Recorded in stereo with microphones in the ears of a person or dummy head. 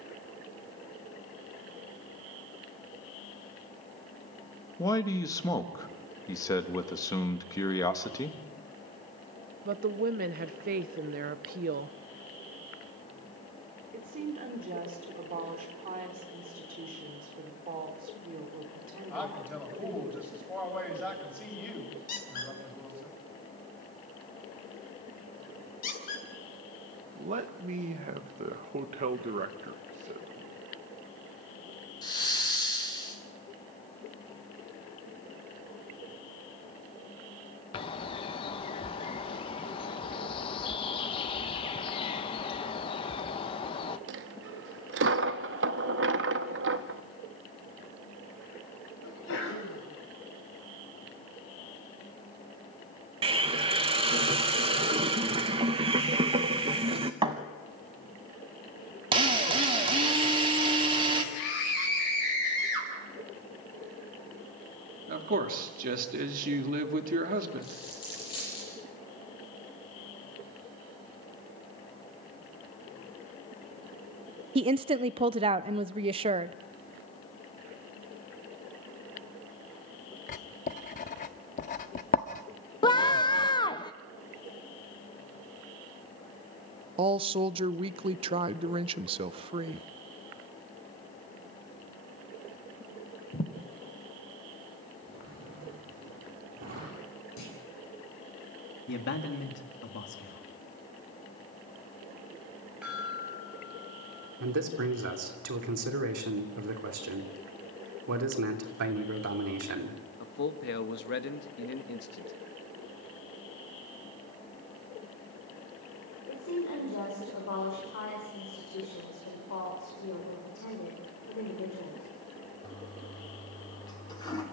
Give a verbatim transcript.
"Why do you smoke?" he said with assumed curiosity. But the women had faith in their appeal. It seemed unjust to abolish pious institutions for the faults we were pretending. I can tell a fool just as far away as I can see you, Reverend Wilson. Let me have the hotel director, said he. Of course, just as you live with your husband. He instantly pulled it out and was reassured. All Soldier weakly tried to wrench himself free. The abandonment of Moscow. And this brings us to a consideration of the question, what is meant by Negro domination? The full pail was reddened in an instant. It seemed unjust to abolish pious institutions for the faults we were pretending of individuals.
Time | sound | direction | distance
4.8 | a man speaking | 20° left (ahead or behind) | 1.5 m
9.7 | a woman speaking | 45° right (ahead or behind) | 0.7 m
13.9 | a woman speaking | 35° right (ahead or behind) | 3 m
19.1 | a man speaking | 10° left (ahead or behind) | 6 m
22.1 | a squeak | 50° left (ahead or behind) | 3.5 m
27.1 | a man speaking | 35° right (ahead or behind) | 1.4 m
32.0 | a hiss | 20° left (ahead or behind) | 4 m
37.7 | a bird | 30° left (ahead or behind) | 0.9 m
44.1 | a dropped coin | 60° right (ahead or behind) | 0.9 m
49.0 | a sneeze | 80° left | 7 m
53.2 | a hiss | 25° right (ahead or behind) | 0.9 m
57.2 | a thud | 25° right (ahead or behind) | 1.5 m
59.1 | a drill | 25° right (ahead or behind) | 2.5 m
61.3 | a scream | 85° left | 5.5 m
65.1 | a man speaking | 45° right (ahead or behind) | 2 m
67.6 | a dropped coin | 20° left (ahead or behind) | 7.5 m
74.5 | a woman speaking | 30° right (ahead or behind) | 0.6 m
80.3 | writing | 40° left (ahead or behind) | 0.8 m
82.8 | a scream | 20° left (ahead or behind) | 0.6 m
87.0 | a man speaking | 30° right (ahead or behind) | 0.6 m
93.3 | a thud | 25° left (ahead or behind) | 1.1 m
95.0 | a drawer | 45° right (ahead or behind) | 9.5 m
97.4 | a clunk | 80° left | 8.5 m
98.9 | a man speaking | 55° left (ahead or behind) | 2.0 m
102.8 | a chime | 5° right (ahead or behind) | 8.5 m
104.4 | a man speaking | 65° right (ahead or behind) | 3 m
110.2 | a man speaking | 55° left (ahead or behind) | 1.5 m
116.3 | a woman speaking | 65° left (ahead or behind) | 4.5 m
122.6 | a toilet flushing | 20° left (ahead or behind) | 4 m